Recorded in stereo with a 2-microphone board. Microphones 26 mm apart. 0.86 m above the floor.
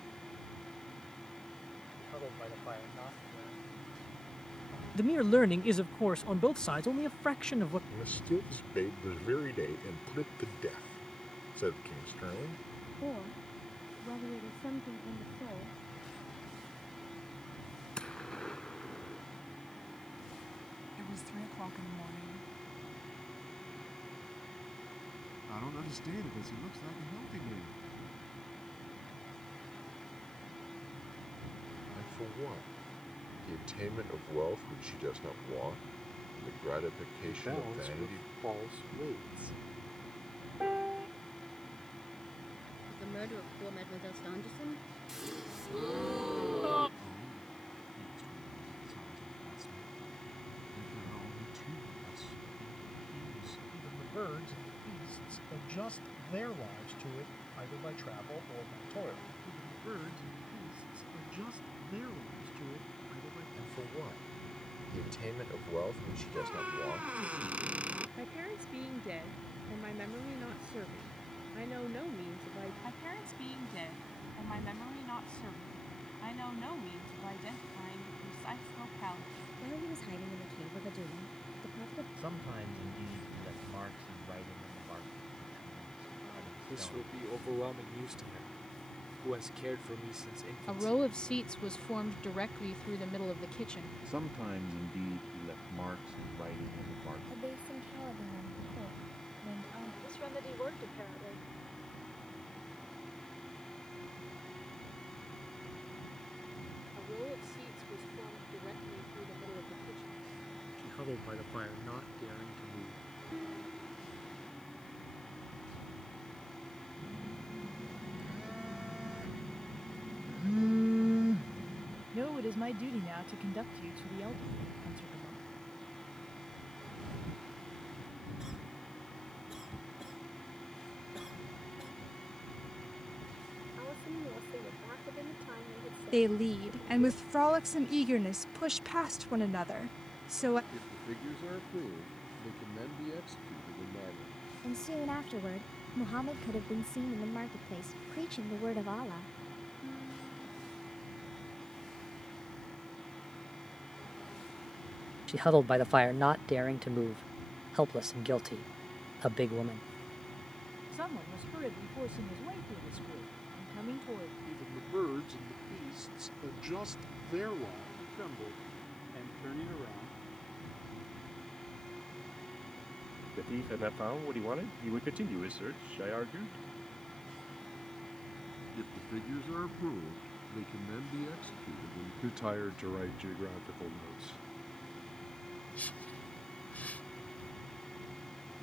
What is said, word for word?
The mere learning is, of course, on both sides, only a fraction of what... You must steal this babe this very day and put it to death, said the king sternly. Or, whether it is something in the soul... It was three o'clock in the morning. I don't understand it because he looks like a healthy man. And for what? The attainment of wealth which she does not want, and the gratification of vanity. False weights. Was the murder of poor Mademoiselle Stangerson? Oh. Even the birds and the beasts adjust their lives to it, either by travel or by toil. Even the birds and the beasts adjust their lives to it. And for what? The attainment of wealth which she does not want? My parents being dead, and my memory not serving, I know no means of identifying. My parents being dead, and my memory not serving, I know no means of identifying the precise locality. While he was hiding in the cave of Adullam, the prophet of... Sometimes, indeed, he left marks of writing on the bark. This will be overwhelming news to him, who has cared for me since infancy. A row of seats was formed directly through the middle of the kitchen. Sometimes, indeed, he left marks in writing on the bark. A basin caliban on the floor. Named um, this remedy worked, apparently. A row of seats was formed directly through the middle of the kitchen. She huddled by the fire, not daring to move. No, it is my duty now to conduct you to the elderly, answered the monk. Allison and Wesley were back within the time they had set. They lead, and with frolicsome eagerness push past one another, so... If the figures are approved, they can then be executed in marble. And soon afterward, Muhammad could have been seen in the marketplace, preaching the word of Allah. She huddled by the fire, not daring to move, helpless and guilty, a big woman. Someone was hurriedly forcing his way through this group and coming toward. Even the birds and the beasts adjust their lives to tremble and turning around. The thief had not found what he wanted, he would continue his search, I argued. If the figures are approved, they can then be executed. Too tired to write geographical notes.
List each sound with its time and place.
2.0 s a man speaking: 55° left (ahead or behind); by 4.8 s 70° left (ahead or behind)
5.0 s a man speaking: 30° left (ahead or behind)
7.9 s a man speaking: 75° left (ahead or behind)
13.0 s a woman speaking: 55° left (ahead or behind)
18.0 s a gunshot: 35° left (ahead or behind)
21.0 s a woman speaking: 5° left (ahead or behind)
25.5 s a man speaking: 15° left (ahead or behind)
31.9 s a man speaking: 45° right (ahead or behind)
37.2 s a man speaking: 65° right (ahead or behind)
40.6 s a piano: 50° right (ahead or behind)
42.9 s a woman speaking: 40° left (ahead or behind)
45.1 s a gasp: 20° right (ahead or behind)
47.0 s a man speaking: 15° right (ahead or behind)
53.7 s a man speaking: 50° left (ahead or behind)
59.5 s a man speaking: 50° right (ahead or behind)
63.5 s a man speaking: 25° left (ahead or behind)
66.3 s a squeak: 65° right (ahead or behind)
68.2 s a woman speaking: 40° right (ahead or behind)
72.8 s a woman speaking: 40° left (ahead or behind)
79.6 s a woman speaking: 25° left (ahead or behind)
82.2 s a man speaking: 65° right (ahead or behind)
86.7 s a man speaking: 25° right (ahead or behind)
90.7 s a woman speaking: 40° left (ahead or behind)
94.0 s a man speaking: 45° right (ahead or behind)
97.3 s a woman speaking: 70° right (ahead or behind)
100.0 s a woman speaking: 45° left (ahead or behind)
107.0 s a woman speaking: 20° right (ahead or behind)
110.8 s a man speaking: 10° left (ahead or behind)
113.3 s a guitar: 25° right (ahead or behind)
117.0 s a phone buzzing: 35° right (ahead or behind)
122.1 s a woman speaking: 50° right (ahead or behind)
128.4 s a cough: 25° right (ahead or behind)
133.8 s a woman speaking: 75° right (ahead or behind)
136.1 s a woman speaking: 15° right (ahead or behind)
140.7 s a man speaking: 10° left (ahead or behind)
144.6 s a woman speaking: 25° left (ahead or behind)
149.8 s a guitar: 20° left (ahead or behind)
155.3 s a man speaking: 20° right (ahead or behind)
160.9 s a woman speaking: 55° right (ahead or behind)
164.5 s a man speaking: 20° right (ahead or behind)
168.0 s a man speaking: 30° left (ahead or behind)
173.4 s a man speaking: 50° right (ahead or behind)
178.7 s a man speaking: 60° left (ahead or behind)
182.2 s a man speaking: 25° right (ahead or behind)
185.7 s a whoosh: 85° left